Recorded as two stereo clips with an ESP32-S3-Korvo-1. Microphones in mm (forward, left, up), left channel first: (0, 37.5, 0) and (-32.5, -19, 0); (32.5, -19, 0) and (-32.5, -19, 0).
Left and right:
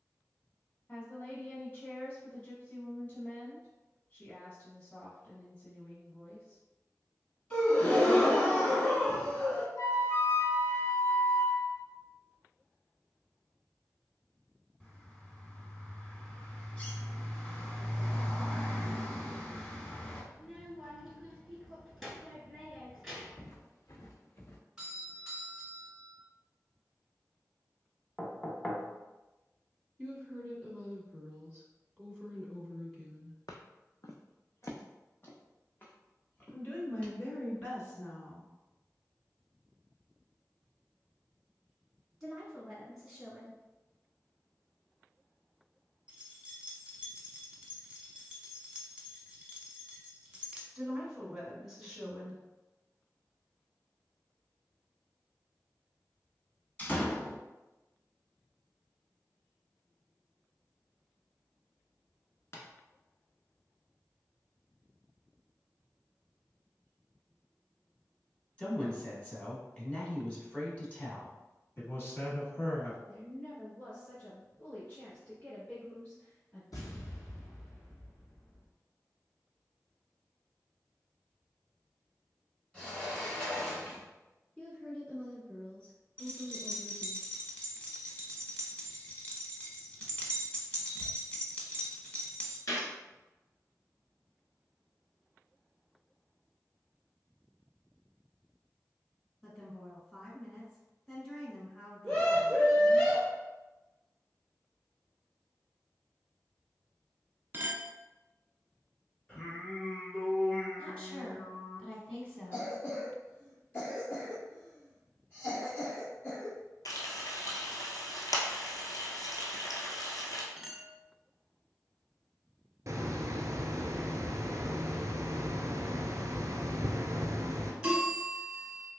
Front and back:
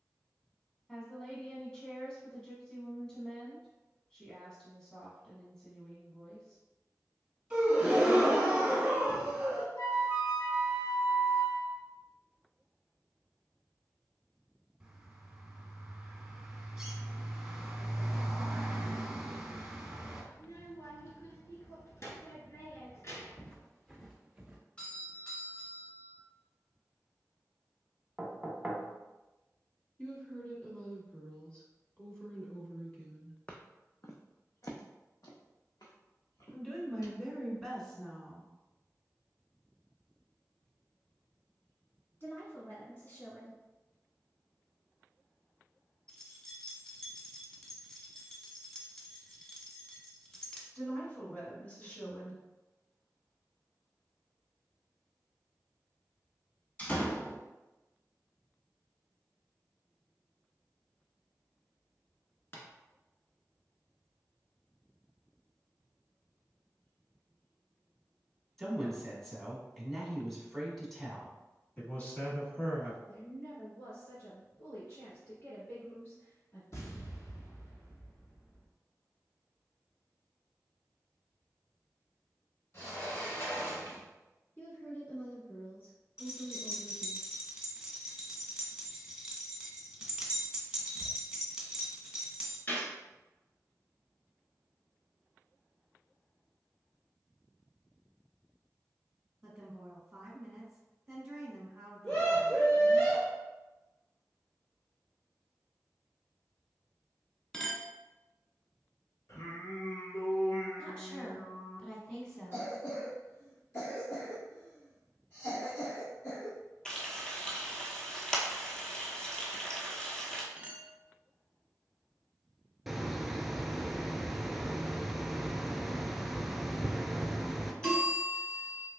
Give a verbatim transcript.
"Has the lady any chairs for the gypsy woman to mend?" she asked in a soft and insinuating voice. No one who could pick up red mayo. You have heard it of other girls, over and over again. I'm doing my very best now. Delightful weather, Missus Sherwin. Delightful weather, Missus Sherwin. Someone said so, and Natty was afraid to tell. It was said of her. There never was such a bully chance to get a big moose. A You have heard it of other girls, over and over again. Let them boil five minutes, then drain them out of the water. Not sure, but I think so.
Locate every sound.
0.9 s a woman speaking: 65° left, 1.2 m
7.5 s a gasp: 115° left, 1.2 m
9.8 s a flute: 15° left, 1.2 m
14.8 s a bird: 110° left, 1.0 m
20.3 s a child speaking: 25° right, 1.5 m
23.4 s footsteps: 65° left, 1.2 m; by 24.6 s 110° left, 0.9 m
24.8 s a doorbell: 45° right, 1.9 m
28.2 s knocking: 105° left, 0.8 m
30.0 s a woman speaking: straight ahead, 1.2 m
33.5 s footsteps: 70° left, 0.5 m; by 37.1 s 5° right, 2 m
36.5 s a woman speaking: 80° left, 1.3 m
42.2 s a woman speaking: 35° right, 1.8 m
46.1 s keys jangling: 70° right, 0.8 m
50.8 s a woman speaking: 40° right, 1.3 m
56.8 s a door slam: 30° left, 0.8 m
62.5 s tapping: 35° left, 0.8 m
68.6 s a woman speaking: 85° left, 1.2 m
71.8 s a man speaking: 45° left, 1.2 m
73.1 s a woman speaking: straight ahead, 1.7 m
76.7 s an explosion: 40° left, 1.2 m
82.7 s a sliding door: 10° right, 1.4 m
84.6 s a woman speaking: straight ahead, 1.4 m
86.2 s keys jangling: 110° left, 0.8 m
92.7 s a gunshot: 50° left, 1.2 m
99.4 s a woman speaking: 110° left, 1.1 m
102.0 s a scream: 10° left, 1.3 m
107.5 s a clink: 75° right, 0.9 m
109.3 s singing: 10° right, 1.3 m
110.8 s a woman speaking: 45° left, 1.2 m
112.5 s a cough: 15° left, 1.6 m
116.8 s frying: 75° left, 0.9 m
120.6 s a clink: 155° left, 0.6 m
122.9 s a hiss: 95° right, 0.5 m
127.8 s a bell: 65° right, 1.7 m